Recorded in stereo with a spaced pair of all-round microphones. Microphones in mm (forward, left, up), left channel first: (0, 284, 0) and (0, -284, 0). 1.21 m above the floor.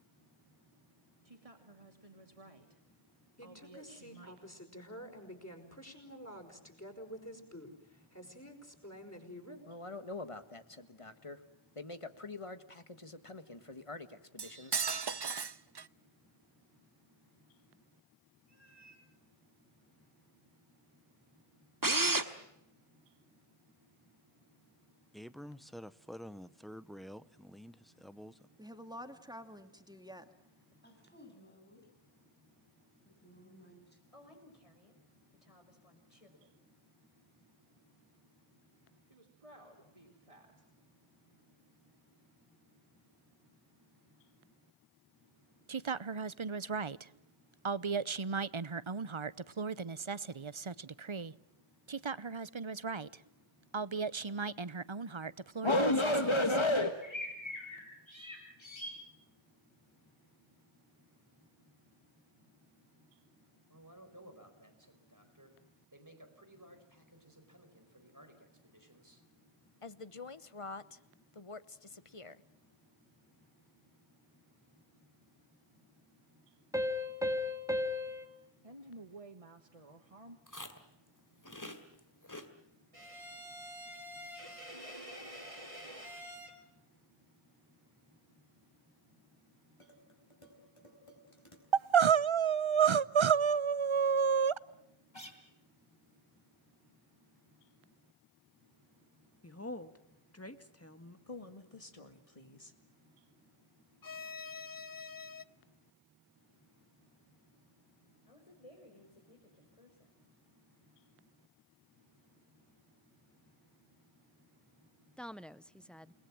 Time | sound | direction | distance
1.2 | a woman speaking | 80° right | 3 m
3.4 | a woman speaking | 25° left (ahead or behind) | 5 m
9.7 | a man speaking | 65° left (ahead or behind) | 1.7 m
14.4 | cutlery clinking | 45° right (ahead or behind) | 0.6 m
18.5 | a cat meowing | 45° left (ahead or behind) | 7.5 m
21.8 | a drill | 35° right (ahead or behind) | 1.4 m
25.1 | a man speaking | centre (ahead or behind) | 0.8 m
28.6 | a woman speaking | 5° right (ahead or behind) | 2 m
30.8 | a woman speaking | 15° left (ahead or behind) | 8.5 m
34.1 | a woman speaking | 85° left | 6 m
39.1 | a woman speaking | 80° right | 4.5 m
45.7 | a woman speaking | 55° right (ahead or behind) | 0.7 m
51.9 | a woman speaking | 55° right (ahead or behind) | 0.8 m
55.6 | a shout | 55° left (ahead or behind) | 1.4 m
57.0 | a bird | 55° left (ahead or behind) | 5.5 m
63.7 | a man speaking | 35° right (ahead or behind) | 4.5 m
69.8 | a woman speaking | 65° left (ahead or behind) | 1.1 m
76.7 | a piano | 5° right (ahead or behind) | 2.5 m
78.6 | a woman speaking | 75° right (ahead or behind) | 1.6 m
80.5 | chewing | 30° left (ahead or behind) | 2 m
82.9 | a violin | 65° right (ahead or behind) | 5 m
89.8 | dishes clattering | 65° left (ahead or behind) | 5 m
91.7 | crying | 60° right (ahead or behind) | 0.5 m
95.1 | a guitar | 50° left (ahead or behind) | 3.5 m
99.4 | a woman speaking | 25° left (ahead or behind) | 1.5 m
101.3 | a woman speaking | 80° left | 2 m
104.0 | a violin | 35° left (ahead or behind) | 0.9 m
108.3 | a woman speaking | 85° left | 5 m
115.2 | a woman speaking | centre (ahead or behind) | 0.6 m